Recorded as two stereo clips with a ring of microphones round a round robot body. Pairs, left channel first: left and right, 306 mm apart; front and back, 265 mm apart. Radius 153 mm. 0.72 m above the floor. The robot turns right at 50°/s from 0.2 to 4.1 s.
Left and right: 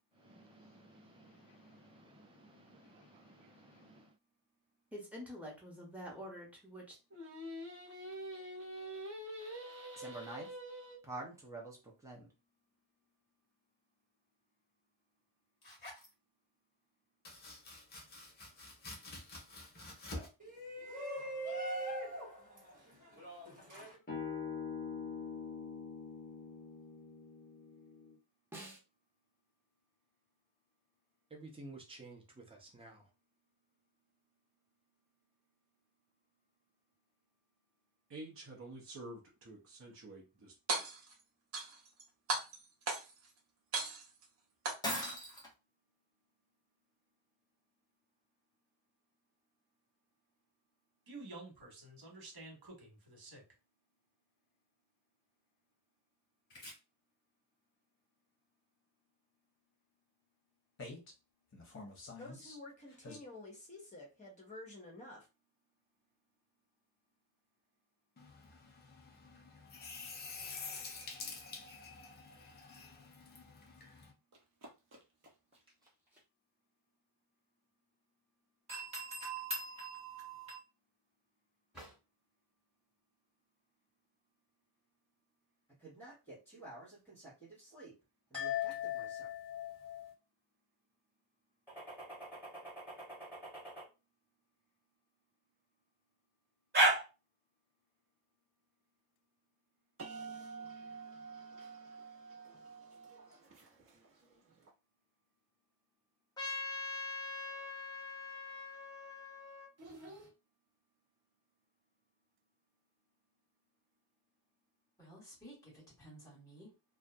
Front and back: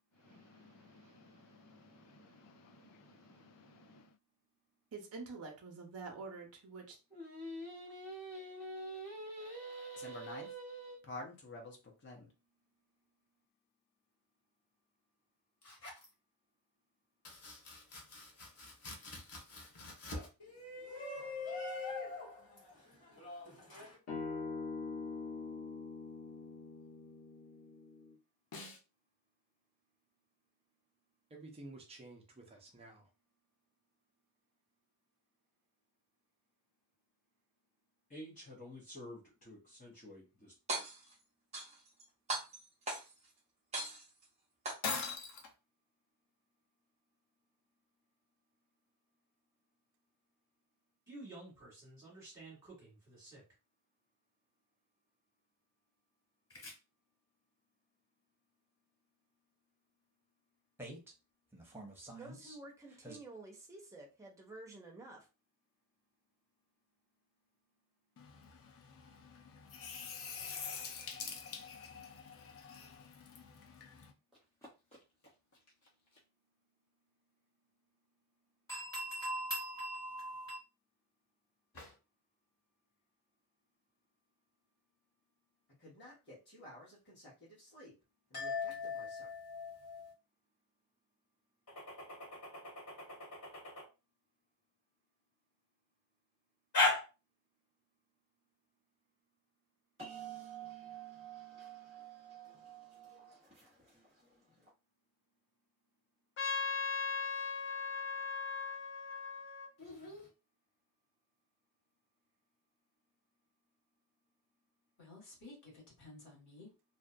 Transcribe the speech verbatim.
His intellect was of that order to which December ninth, pardon to rebels proclaimed. Everything was changed with us now. Age had only served to accentuate this. Few young persons understand cooking for the sick. Fate, in the form of science. Those who were continually has... seasick had diversion enough. I could not get two hours of consecutive sleep, and the effect of my suffering. Well, speak if it depends on me.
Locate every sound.
4.9 s a woman speaking: 175° right, 0.7 m
7.1 s singing: 105° right, 1.1 m
10.0 s a man speaking: 15° right, 0.7 m
15.6 s a zipper: 35° left, 1.3 m
17.2 s chopping: 30° left, 0.8 m
20.4 s a shout: 30° right, 1.2 m
24.1 s a guitar: 30° left, 1.1 m
28.5 s a snare drum: 5° right, 0.6 m
31.3 s a man speaking: 140° right, 0.5 m
38.1 s a man speaking: 55° right, 0.7 m
40.7 s hammering: 120° right, 0.6 m
44.8 s breaking glass: 15° left, 0.6 m
51.1 s a man speaking: 100° right, 1.2 m
56.5 s chopping: 35° left, 1.5 m
60.8 s a man speaking: 105° left, 0.8 m
62.2 s a woman speaking: 115° left, 0.7 m
68.2 s a running tap: 35° left, 0.5 m
74.3 s running footsteps: 90° right, 1.0 m; by 76.3 s straight ahead, 1.4 m
78.7 s a doorbell: 55° right, 1.2 m
81.7 s a drawer: 5° right, 1.6 m
85.7 s a man speaking: 10° left, 1.3 m
88.3 s a chime: 5° left, 1.7 m
91.7 s a gunshot: 5° right, 1.7 m
96.7 s a dog barking: 30° right, 1.2 m
100.0 s a bell: 120° right, 1.3 m
106.4 s a trumpet: 15° left, 0.5 m
109.8 s a child speaking: 50° right, 1.2 m
115.0 s a woman speaking: 10° left, 1.5 m